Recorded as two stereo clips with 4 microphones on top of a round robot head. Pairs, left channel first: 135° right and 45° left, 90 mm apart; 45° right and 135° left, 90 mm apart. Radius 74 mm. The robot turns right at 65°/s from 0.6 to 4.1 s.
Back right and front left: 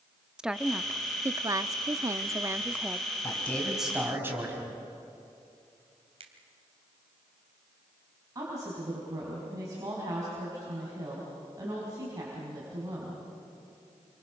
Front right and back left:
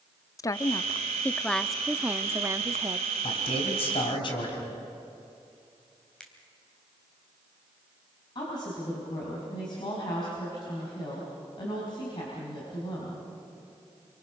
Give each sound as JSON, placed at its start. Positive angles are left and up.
{"t": 0.4, "sound": "a woman speaking", "azimuth_deg": -30, "distance_m": 0.8}
{"t": 3.2, "sound": "a man speaking", "azimuth_deg": -75, "distance_m": 4.0}
{"t": 6.2, "sound": "a finger snap", "azimuth_deg": 35, "distance_m": 2.5}
{"t": 8.3, "sound": "a woman speaking", "azimuth_deg": -5, "distance_m": 4.5}